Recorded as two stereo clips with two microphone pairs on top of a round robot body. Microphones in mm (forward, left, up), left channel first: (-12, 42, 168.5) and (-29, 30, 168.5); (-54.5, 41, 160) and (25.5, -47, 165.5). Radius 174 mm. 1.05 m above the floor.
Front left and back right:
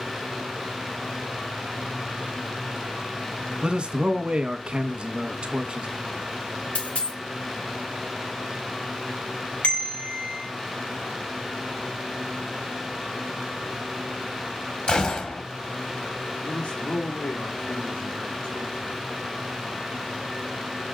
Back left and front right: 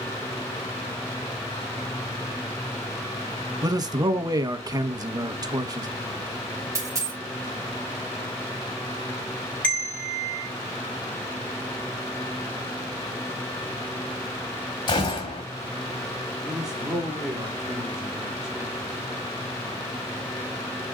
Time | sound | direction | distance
3.6 | a man speaking | 105° right | 1.3 m
6.8 | a dropped coin | 20° left | 3 m
9.6 | a bell | 50° left | 3.5 m
14.9 | a gunshot | 75° left | 1.5 m
16.4 | a man speaking | 40° left | 3.5 m